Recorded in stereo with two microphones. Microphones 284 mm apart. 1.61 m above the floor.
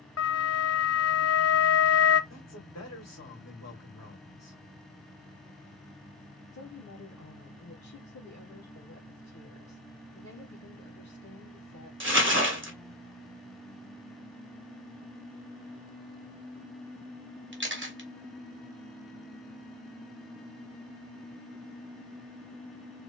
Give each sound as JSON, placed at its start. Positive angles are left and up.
{"t": 0.2, "sound": "a flute", "side_deg": 60, "distance_m": 0.5}
{"t": 2.3, "sound": "a man speaking", "side_deg": 65, "distance_m": 1.9}
{"t": 6.5, "sound": "a woman speaking", "side_deg": 80, "distance_m": 1.7}
{"t": 12.0, "sound": "crumpling", "side_deg": -45, "distance_m": 0.9}
{"t": 17.5, "sound": "a camera shutter", "side_deg": -45, "distance_m": 0.8}